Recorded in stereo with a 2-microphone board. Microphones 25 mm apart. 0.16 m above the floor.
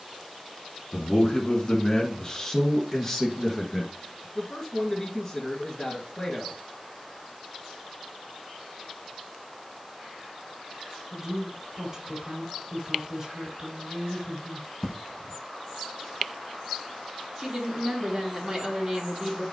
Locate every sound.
0.9 s a man speaking: 40° left (ahead or behind), 1.5 m; by 4.2 s 10° left (ahead or behind), 2.5 m
4.3 s a man speaking: 10° left (ahead or behind), 2 m
11.1 s a woman speaking: 35° right (ahead or behind), 2.5 m
14.8 s an explosion: 25° left (ahead or behind), 0.7 m
17.4 s a woman speaking: 25° right (ahead or behind), 4 m